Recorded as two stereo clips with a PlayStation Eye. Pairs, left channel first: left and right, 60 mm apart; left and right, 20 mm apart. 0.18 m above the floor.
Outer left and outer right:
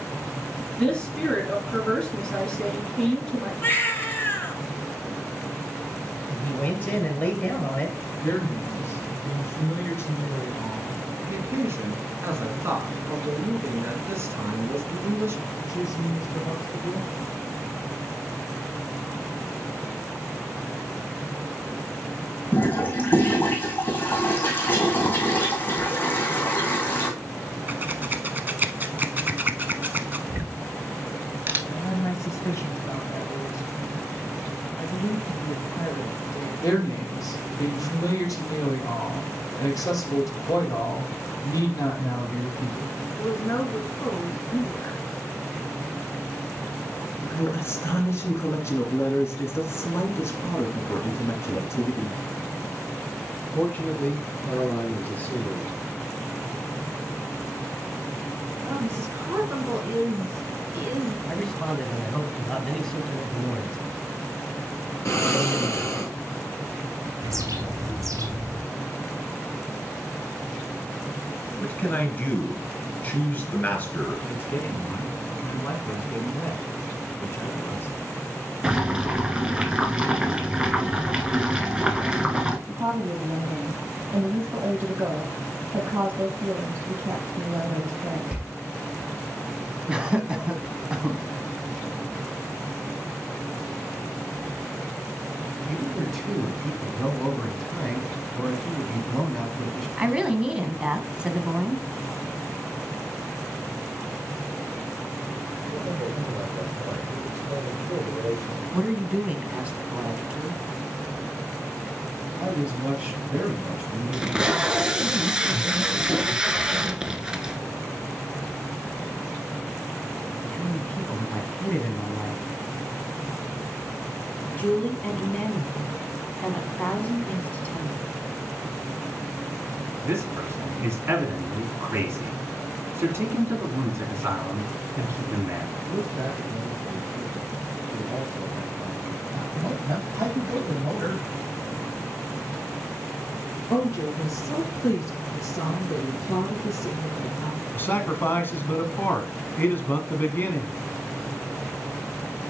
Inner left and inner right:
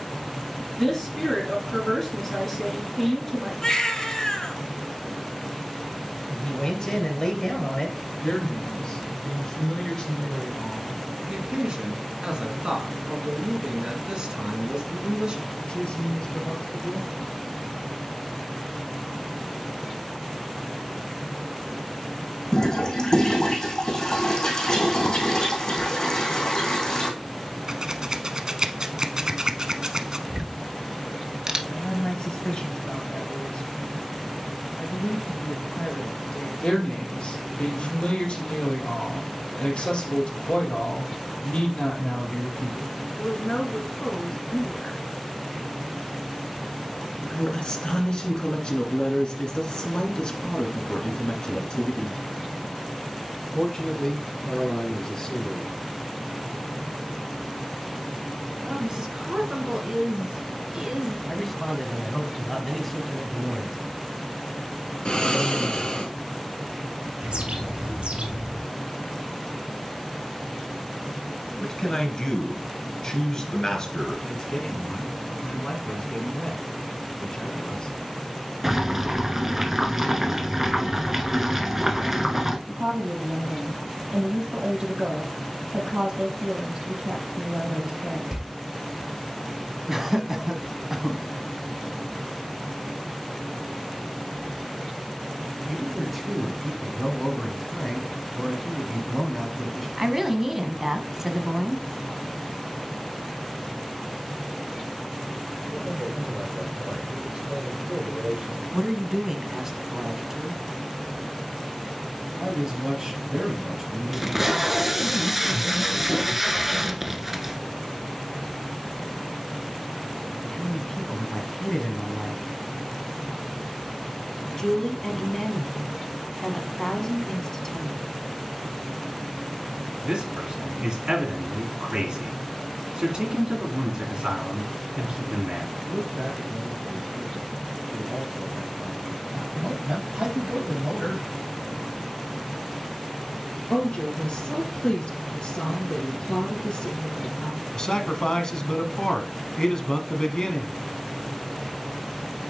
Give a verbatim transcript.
This spirit of perverseness, I say, came to my... He went in and laid down on it. Their names being familiar to me very often. The occasion, as I thought, of believing at this time was the English baptism of the Hospital. Their names, being familiar to nearly all, and accessible to quite all, need not now be repeated. There was no repose anywhere. Her astonishing collection of letters is the slightest part of her intellectual activity. Fortunately, Caroline is a single one. Oh, Missus Carbuncle is... is... I responded and I hoped without many circulating words. What can I do? Choose the master. It's getting one. Your wife was getting wet, which I was. The poverty of the young man, and the youthful age of the girl, had caused their feelings to be kept from the young lady's parents. You or two of people go over in time, or if you would be blown up with the... I really need him, Beth, said the boy. What are you doing? Asked the coadjutor. I was much, very much needed. How many people have I hated in my life? Julie and Emmanuel, and a thousand things to tell you. This person is evidently crazy. So take him to the lunatic asylum and keep him there. Look back at the also I can go to the motor. Ojo was so pleased with the song that he applauded the singer for the mouth. The sacrifice is but a part. It is but the beginning.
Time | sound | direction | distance
0.8 | a woman speaking | 10° left (ahead or behind) | 2 m
3.6 | a baby crying | 40° left (ahead or behind) | 1.8 m
6.3 | a man speaking | 35° left (ahead or behind) | 2.5 m
8.2 | a man speaking | 45° left (ahead or behind) | 2.5 m
11.3 | a man speaking | 45° right (ahead or behind) | 2 m
15.6 | a woman speaking | 65° left (ahead or behind) | 3 m
22.5 | a toilet flushing | 35° left (ahead or behind) | 2.5 m
27.7 | scissors | 35° right (ahead or behind) | 0.7 m
30.3 | ticking | 40° right (ahead or behind) | 0.8 m
31.7 | a woman speaking | 55° left (ahead or behind) | 2.5 m
36.6 | a man speaking | 75° left (ahead or behind) | 3.5 m
43.2 | a woman speaking | 55° left (ahead or behind) | 2.5 m
47.2 | a woman speaking | 50° left (ahead or behind) | 2 m
53.5 | a man speaking | 30° left (ahead or behind) | 1.7 m
58.6 | a woman speaking | 40° right (ahead or behind) | 2.5 m
61.3 | a man speaking | 10° left (ahead or behind) | 1.0 m
65.0 | snoring | 55° left (ahead or behind) | 3 m
67.2 | a bird | 75° right (ahead or behind) | 2.5 m
71.6 | a man speaking | 30° left (ahead or behind) | 3 m
74.3 | a man speaking | 40° left (ahead or behind) | 2 m
78.6 | boiling | 15° right (ahead or behind) | 1.2 m
82.7 | a woman speaking | 40° right (ahead or behind) | 5 m
88.3 | a door slam | 25° right (ahead or behind) | 3 m
89.9 | laughter | 20° right (ahead or behind) | 1.0 m
95.7 | a man speaking | 5° left (ahead or behind) | 1.7 m
100.0 | a woman speaking | 20° right (ahead or behind) | 1.0 m
105.7 | a man speaking | 60° right (ahead or behind) | 5 m
108.7 | a woman speaking | 25° right (ahead or behind) | 1.1 m
112.4 | a man speaking | 20° right (ahead or behind) | 3.5 m
114.1 | tape being pulled | 15° right (ahead or behind) | 0.6 m
120.4 | a man speaking | 30° left (ahead or behind) | 1.1 m
124.6 | a woman speaking | 30° left (ahead or behind) | 1.3 m
130.0 | a man speaking | 45° right (ahead or behind) | 2 m
135.8 | a man speaking | 45° right (ahead or behind) | 3.5 m
139.3 | a man speaking | 55° right (ahead or behind) | 5 m
143.7 | a woman speaking | 65° left (ahead or behind) | 3 m
147.7 | a man speaking | 40° left (ahead or behind) | 1.2 m